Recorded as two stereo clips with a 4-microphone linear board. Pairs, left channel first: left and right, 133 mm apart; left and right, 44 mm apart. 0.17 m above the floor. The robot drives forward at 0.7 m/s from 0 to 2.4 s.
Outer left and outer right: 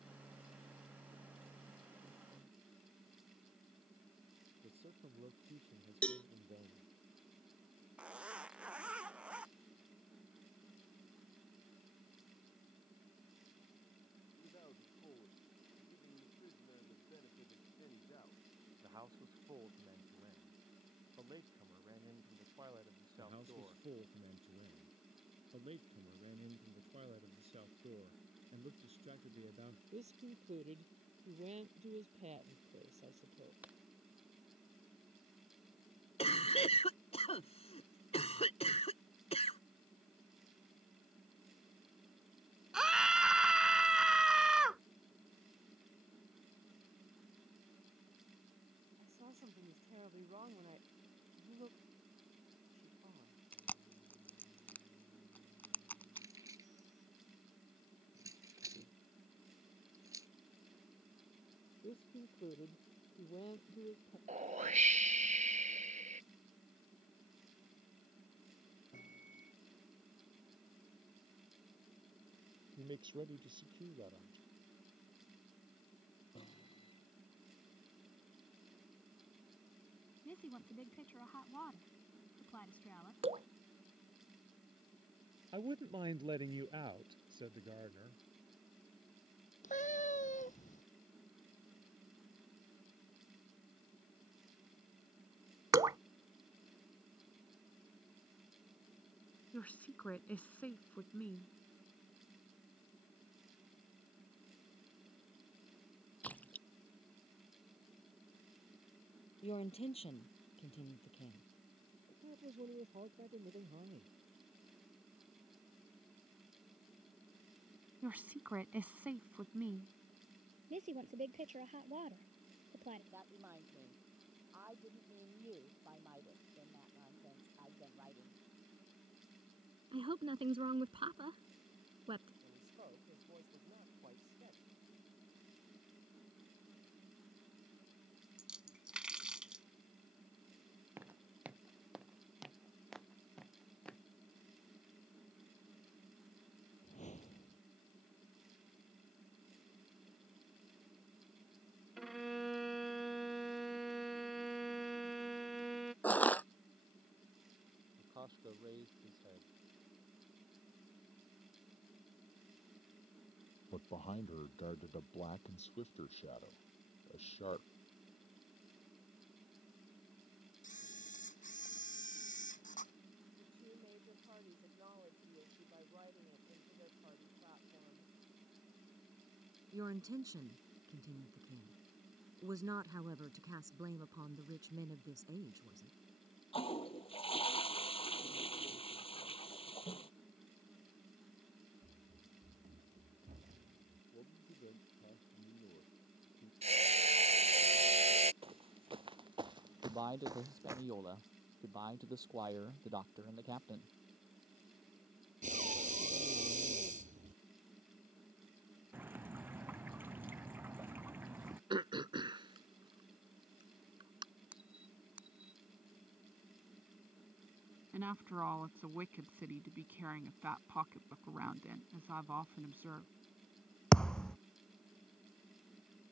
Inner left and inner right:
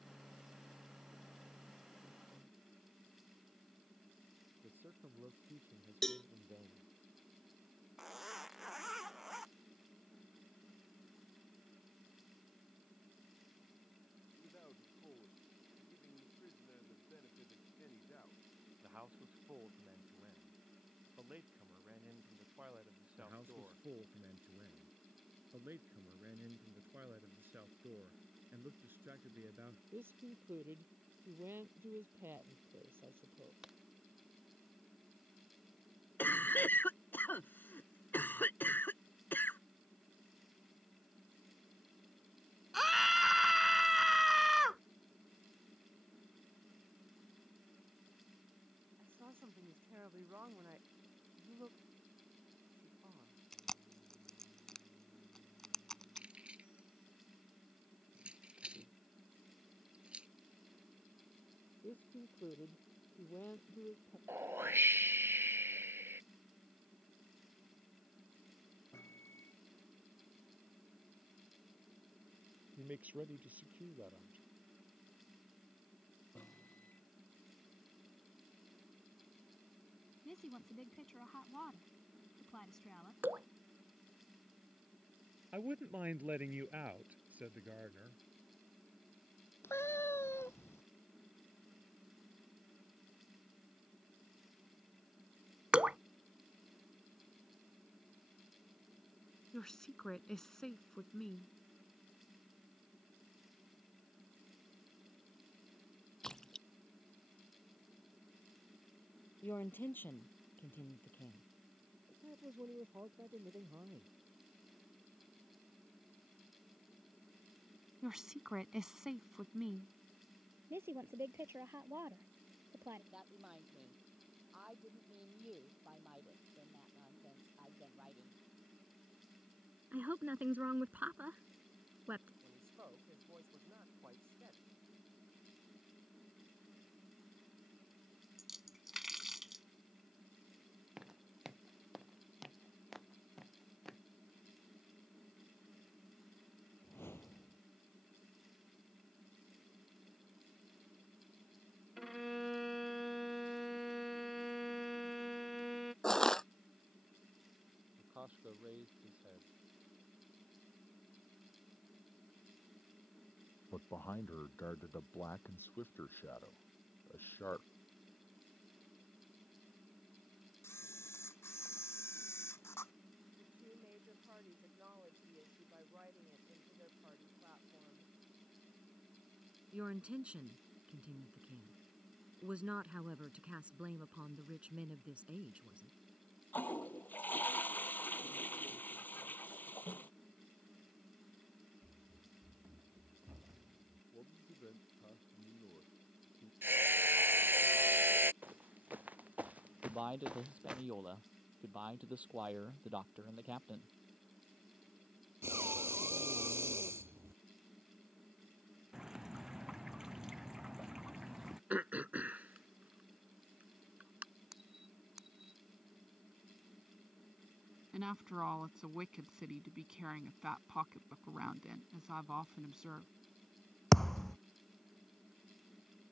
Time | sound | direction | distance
4.6 | a man speaking | 50° right (ahead or behind) | ?
6.0 | a cowbell | 10° left (ahead or behind) | ?
8.0 | a zipper | 10° right (ahead or behind) | ?
14.3 | a man speaking | 35° left (ahead or behind) | ?
18.8 | a man speaking | 30° right (ahead or behind) | ?
23.2 | a man speaking | 55° right (ahead or behind) | ?
29.9 | a woman speaking | 60° right (ahead or behind) | ?
33.6 | a crack | 15° right (ahead or behind) | ?
36.2 | a cough | 50° left (ahead or behind) | ?
42.7 | a scream | 5° right (ahead or behind) | ?
49.0 | a woman speaking | 55° right (ahead or behind) | ?
53.5 | chewing | 15° left (ahead or behind) | ?
56.2 | keys jangling | 25° right (ahead or behind) | ?
61.8 | a woman speaking | 40° left (ahead or behind) | ?
64.3 | a whoosh | 70° right (ahead or behind) | ?
68.9 | a microwave | 80° left | ?
72.8 | a man speaking | 35° right (ahead or behind) | ?
76.3 | a microwave | 45° left (ahead or behind) | ?
80.2 | a woman speaking | 10° left (ahead or behind) | ?
83.2 | dripping | 55° right (ahead or behind) | ?
85.5 | a man speaking | 40° right (ahead or behind) | ?
89.6 | a cat meowing | 85° left | ?
95.7 | dripping | 25° right (ahead or behind) | ?
99.5 | a woman speaking | 10° left (ahead or behind) | ?
106.2 | a splash | 15° left (ahead or behind) | ?
109.4 | a woman speaking | 50° left (ahead or behind) | ?
112.2 | a man speaking | 60° right (ahead or behind) | ?
118.0 | a woman speaking | 10° right (ahead or behind) | ?
120.7 | a woman speaking | 70° right (ahead or behind) | ?
123.1 | a woman speaking | 20° right (ahead or behind) | ?
129.9 | a woman speaking | 45° right (ahead or behind) | ?
132.4 | a man speaking | 65° right (ahead or behind) | ?
138.4 | a splash | 5° right (ahead or behind) | ?
141.0 | footsteps | 15° right (ahead or behind) | ?
146.8 | a whoosh | 65° left (ahead or behind) | ?
152.0 | a violin | centre (ahead or behind) | ?
156.0 | crushing | 15° left (ahead or behind) | ?
158.0 | a man speaking | 30° right (ahead or behind) | ?
163.7 | a man speaking | 55° left (ahead or behind) | ?
170.6 | a camera shutter | 80° left | ?
173.4 | a woman speaking | 40° right (ahead or behind) | ?
179.7 | a woman speaking | 30° right (ahead or behind) | ?
186.5 | a toilet flushing | 45° left (ahead or behind) | ?
191.8 | running footsteps | 55° right (ahead or behind) | ?
194.1 | a man speaking | 80° left | ?
196.6 | hammering | 55° right (ahead or behind) | ?
198.4 | footsteps | 45° right (ahead or behind) | ?
199.8 | a man speaking | 30° right (ahead or behind) | ?
205.4 | breathing | 80° right | ?
208.9 | dripping | 15° right (ahead or behind) | ?
211.7 | throat clearing | 40° right (ahead or behind) | ?
214.5 | a squeak | 10° right (ahead or behind) | ?
217.9 | a woman speaking | 15° right (ahead or behind) | ?
223.9 | a thud | 5° left (ahead or behind) | ?